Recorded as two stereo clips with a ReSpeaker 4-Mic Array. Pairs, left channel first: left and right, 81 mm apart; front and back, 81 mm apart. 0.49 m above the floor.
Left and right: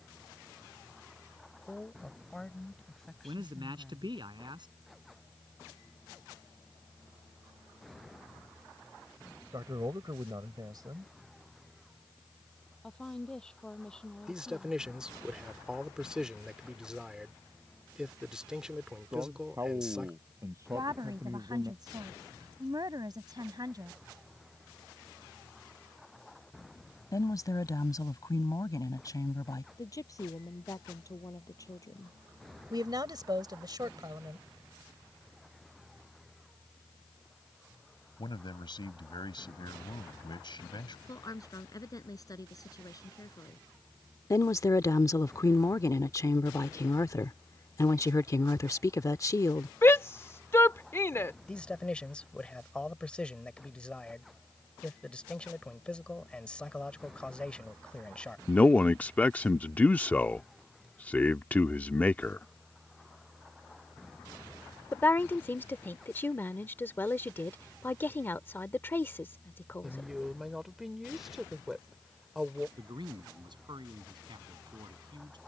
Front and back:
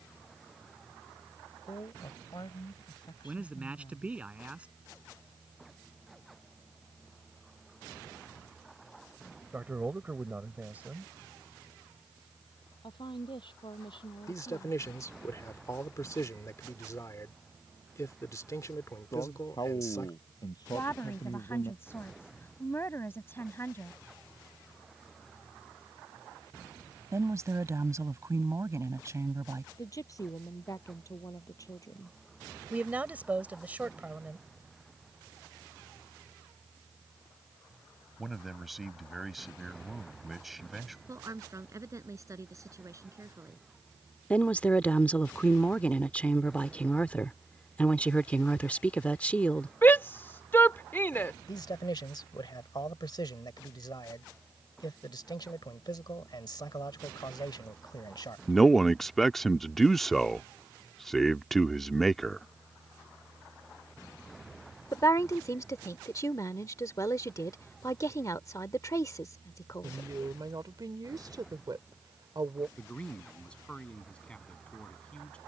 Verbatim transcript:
Full of ardent affection. When is the match to be? I asked. Doctor Overker would not advance them. A fine dish for a missionary. These definitions would have all the precision that could be desired if the distinction between physical and psychic. Robberies of a hundred sorts, murderers of ten hundred. Then was there a damsel of Queen Morgan in a chamber by... The gypsy woman beckoned to one of the children. We have now disposed of the short parliament. One of them received a very severe wound, which eventually... Well, Armstrong evidently studied the situation carefully. Then was there a damsel of Queen Morgan in a chamber by King Arthur, and when she heard King Arthur speak of that shield... Mister Peanut! These definitions would have all the precision that could be desired if the distinction between physical and psychological causation were clear and sharp. No one expects him to do so, save to his maker. But Barrington seems to think that you managed as well as you did by getting outside the traces, as he calls it. You may not have been used to the whip. A what? The green man was hurrying his captive toward a huge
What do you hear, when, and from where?
1.7 s a woman speaking: 10° left; by 4.2 s 5° left
3.2 s a man speaking: 105° right
9.5 s a man speaking: 115° right
12.8 s a woman speaking: 10° left
14.3 s a man speaking: 15° right
19.1 s a man speaking: 35° right
20.7 s a woman speaking: 60° right
27.1 s a woman speaking: 130° left
29.8 s a woman speaking: 45° left
32.7 s a woman speaking: 110° right
38.2 s a man speaking: 90° left
41.1 s a woman speaking: 130° left
44.3 s a woman speaking: 65° left
49.8 s a shout: 50° left
51.5 s a man speaking: 15° left
58.5 s a man speaking: 80° left
64.9 s a woman speaking: 35° left
69.8 s a woman speaking: 175° right
72.8 s a man speaking: 75° right